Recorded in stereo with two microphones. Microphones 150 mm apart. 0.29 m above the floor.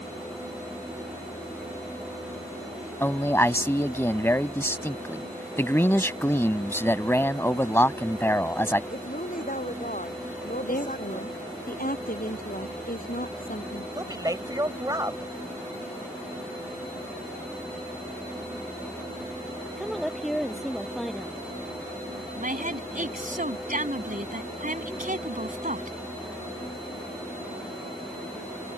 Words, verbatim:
Only I see again very distinctly the greenish gleams that ran over lock and barrel as I... Therefore, the active intellect is not something... Look, mate, for your grub. Come on up here and see my fine art. My head aches so damnably that I am incapable of thought.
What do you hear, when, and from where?
3.0 s a man speaking: 15° left (ahead or behind)
8.9 s a woman speaking: 60° left (ahead or behind)
10.6 s a woman speaking: 70° left (ahead or behind)
13.9 s a woman speaking: 25° right (ahead or behind)
19.8 s a woman speaking: centre (ahead or behind)
22.4 s a woman speaking: 65° right (ahead or behind)